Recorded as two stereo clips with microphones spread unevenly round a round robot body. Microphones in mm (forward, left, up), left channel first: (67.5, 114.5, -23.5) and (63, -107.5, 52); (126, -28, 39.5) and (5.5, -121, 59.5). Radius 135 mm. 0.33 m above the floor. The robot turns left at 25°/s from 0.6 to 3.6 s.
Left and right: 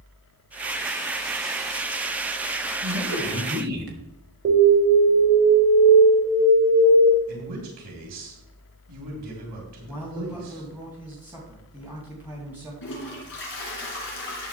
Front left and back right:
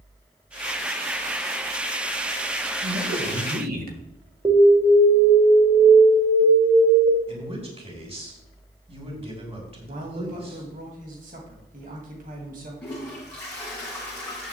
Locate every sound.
2.8 s a man speaking: 130° right, 1.9 m; by 4.0 s 150° right, 1.9 m
4.5 s an alarm: 105° right, 1.8 m
7.3 s a man speaking: 90° right, 3 m
9.9 s a man speaking: 175° left, 2.5 m
12.8 s a toilet flushing: 115° left, 2.5 m